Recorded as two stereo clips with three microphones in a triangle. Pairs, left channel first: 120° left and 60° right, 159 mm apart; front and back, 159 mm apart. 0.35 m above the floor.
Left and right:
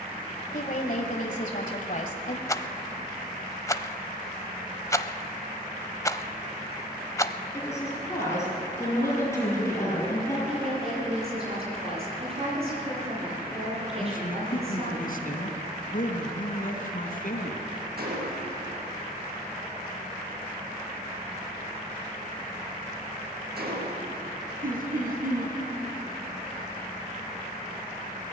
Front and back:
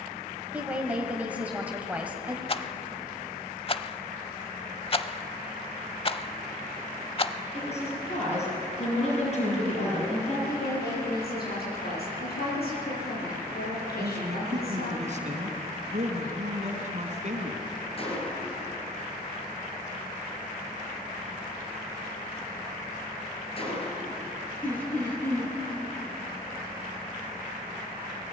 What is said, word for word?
Anyway, Nathan eats his once or twice. And to his surprise, the needle turned to the other and felt the air. Nathan eats his once or twice and tried to secure for me verification that he signed. You're really up my favorite.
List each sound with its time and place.
0.5 s a woman speaking: 100° left, 1.5 m
2.5 s a rattle: 50° left, 0.7 m
7.5 s a woman speaking: 45° left, 7.5 m
10.5 s a woman speaking: 10° right, 8 m
14.0 s a man speaking: 145° left, 3 m
18.0 s a gunshot: 50° right, 3.5 m
24.6 s laughter: 75° right, 3 m